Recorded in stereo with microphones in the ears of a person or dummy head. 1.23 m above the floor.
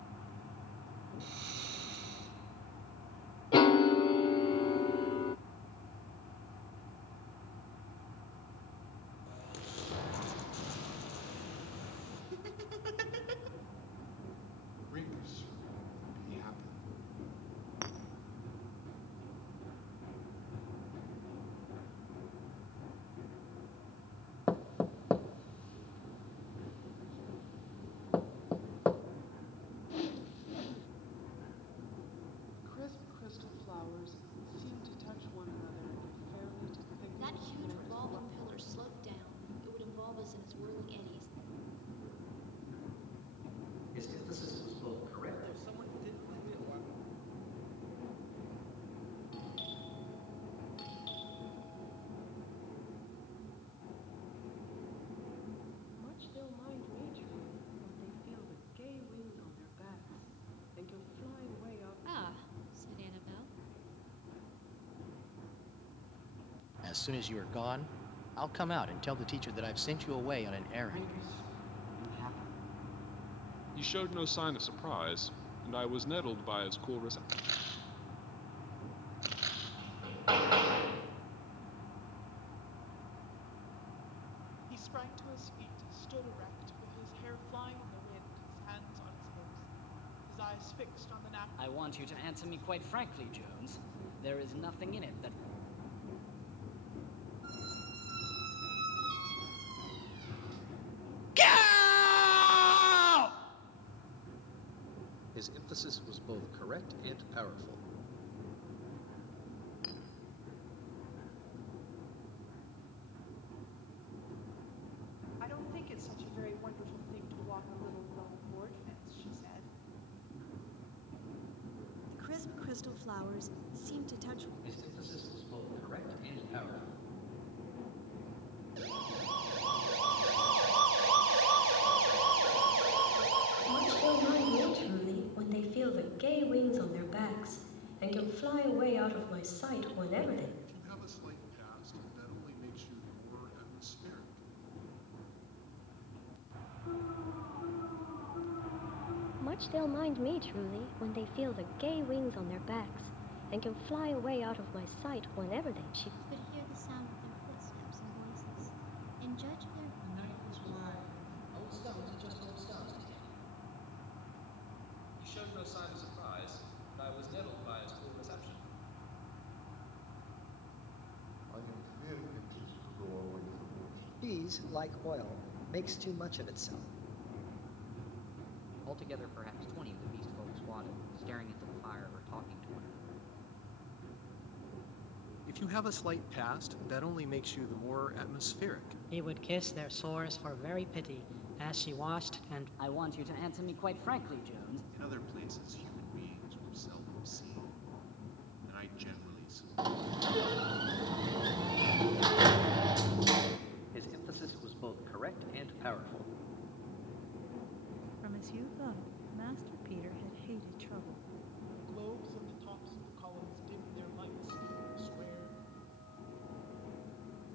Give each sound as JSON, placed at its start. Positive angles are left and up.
{"t": 1.2, "sound": "snoring", "side_deg": -65, "distance_m": 3.5}
{"t": 3.5, "sound": "a piano", "side_deg": 25, "distance_m": 0.5}
{"t": 9.3, "sound": "an explosion", "side_deg": 70, "distance_m": 9.0}
{"t": 12.3, "sound": "laughter", "side_deg": -60, "distance_m": 2.0}
{"t": 14.9, "sound": "a man speaking", "side_deg": 80, "distance_m": 4.0}
{"t": 17.8, "sound": "a clink", "side_deg": -10, "distance_m": 0.5}
{"t": 24.5, "sound": "knocking", "side_deg": 5, "distance_m": 0.6}
{"t": 29.9, "sound": "a whoosh", "side_deg": 35, "distance_m": 0.8}
{"t": 32.6, "sound": "a woman speaking", "side_deg": 30, "distance_m": 2.5}
{"t": 37.2, "sound": "a woman speaking", "side_deg": -70, "distance_m": 2.5}
{"t": 43.9, "sound": "a man speaking", "side_deg": 65, "distance_m": 9.0}
{"t": 45.4, "sound": "a microwave", "side_deg": -55, "distance_m": 1.3}
{"t": 49.3, "sound": "a doorbell", "side_deg": 30, "distance_m": 6.5}
{"t": 56.0, "sound": "a woman speaking", "side_deg": 15, "distance_m": 3.0}
{"t": 62.0, "sound": "a woman speaking", "side_deg": -45, "distance_m": 0.9}
{"t": 66.8, "sound": "a man speaking", "side_deg": 5, "distance_m": 0.6}
{"t": 70.9, "sound": "a man speaking", "side_deg": -10, "distance_m": 7.0}
{"t": 73.8, "sound": "a man speaking", "side_deg": 5, "distance_m": 0.6}
{"t": 77.3, "sound": "a camera shutter", "side_deg": -10, "distance_m": 3.0}
{"t": 79.8, "sound": "hammering", "side_deg": -20, "distance_m": 6.0}
{"t": 84.7, "sound": "a woman speaking", "side_deg": 65, "distance_m": 1.9}
{"t": 91.6, "sound": "a man speaking", "side_deg": 55, "distance_m": 1.5}
{"t": 97.4, "sound": "a squeak", "side_deg": -30, "distance_m": 8.0}
{"t": 101.4, "sound": "a scream", "side_deg": 45, "distance_m": 0.6}
{"t": 105.3, "sound": "a man speaking", "side_deg": -25, "distance_m": 1.0}
{"t": 109.8, "sound": "a clink", "side_deg": 45, "distance_m": 3.0}
{"t": 115.4, "sound": "a woman speaking", "side_deg": 55, "distance_m": 3.0}
{"t": 122.1, "sound": "a woman speaking", "side_deg": -70, "distance_m": 1.2}
{"t": 124.6, "sound": "a man speaking", "side_deg": 35, "distance_m": 10.0}
{"t": 128.8, "sound": "a siren", "side_deg": -70, "distance_m": 6.0}
{"t": 133.7, "sound": "a woman speaking", "side_deg": 75, "distance_m": 6.0}
{"t": 140.6, "sound": "a man speaking", "side_deg": -80, "distance_m": 2.0}
{"t": 146.8, "sound": "an alarm", "side_deg": 65, "distance_m": 4.0}
{"t": 149.4, "sound": "a woman speaking", "side_deg": 10, "distance_m": 0.7}
{"t": 156.2, "sound": "a woman speaking", "side_deg": -55, "distance_m": 0.8}
{"t": 160.0, "sound": "a woman speaking", "side_deg": -80, "distance_m": 9.0}
{"t": 161.5, "sound": "a man speaking", "side_deg": -25, "distance_m": 7.0}
{"t": 165.2, "sound": "a man speaking", "side_deg": 65, "distance_m": 7.0}
{"t": 171.5, "sound": "a man speaking", "side_deg": -15, "distance_m": 5.0}
{"t": 174.2, "sound": "a man speaking", "side_deg": 10, "distance_m": 1.3}
{"t": 178.9, "sound": "a man speaking", "side_deg": -5, "distance_m": 0.8}
{"t": 185.5, "sound": "a man speaking", "side_deg": 80, "distance_m": 0.6}
{"t": 189.1, "sound": "a man speaking", "side_deg": 0, "distance_m": 0.9}
{"t": 192.8, "sound": "a man speaking", "side_deg": 60, "distance_m": 0.8}
{"t": 194.9, "sound": "a man speaking", "side_deg": -75, "distance_m": 2.5}
{"t": 199.8, "sound": "a sliding door", "side_deg": -20, "distance_m": 0.8}
{"t": 203.9, "sound": "a man speaking", "side_deg": 15, "distance_m": 2.0}
{"t": 208.2, "sound": "a woman speaking", "side_deg": -40, "distance_m": 0.5}
{"t": 211.8, "sound": "a man speaking", "side_deg": -25, "distance_m": 2.0}
{"t": 214.5, "sound": "a guitar", "side_deg": 30, "distance_m": 4.0}